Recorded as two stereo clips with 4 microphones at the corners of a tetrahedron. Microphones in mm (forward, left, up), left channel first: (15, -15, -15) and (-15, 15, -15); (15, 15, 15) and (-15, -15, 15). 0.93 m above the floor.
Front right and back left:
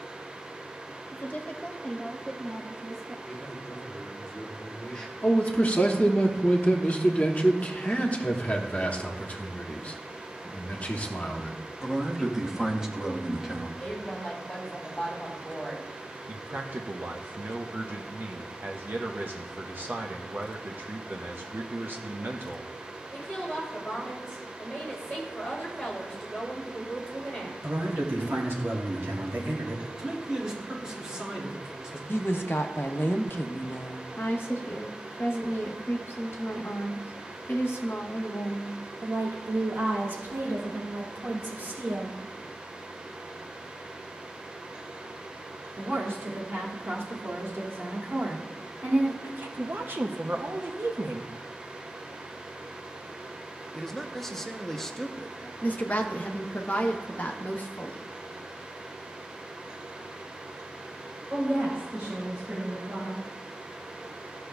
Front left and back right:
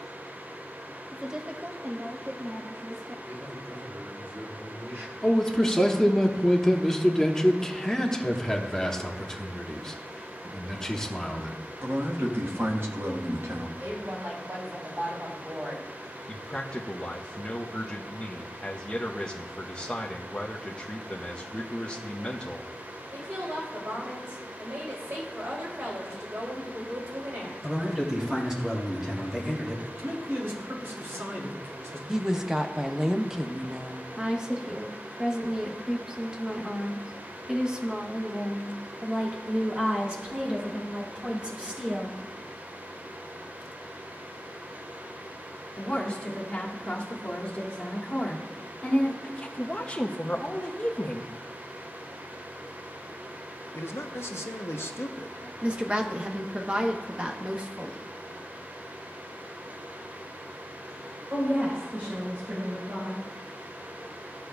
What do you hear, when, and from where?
1.1 s a woman speaking: 55° right, 0.7 m; by 3.2 s 140° right, 1.6 m
3.3 s a man speaking: 120° right, 2.5 m
5.2 s a man speaking: 25° right, 1.0 m
11.8 s a man speaking: 145° right, 1.2 m
13.8 s a woman speaking: 115° right, 3.5 m
16.3 s a man speaking: 110° left, 0.7 m
23.1 s a woman speaking: 125° right, 3.5 m
27.6 s a man speaking: 150° left, 2 m
30.0 s a man speaking: 150° right, 2 m
32.1 s a woman speaking: 55° right, 0.7 m
34.2 s a woman speaking: 60° right, 1.3 m
39.0 s a woman speaking: 165° left, 2 m
45.8 s a woman speaking: 110° left, 2 m
49.2 s a woman speaking: 105° left, 0.8 m
53.7 s a man speaking: 35° left, 0.8 m
55.6 s a woman speaking: 80° right, 0.8 m
61.3 s a woman speaking: 165° right, 4 m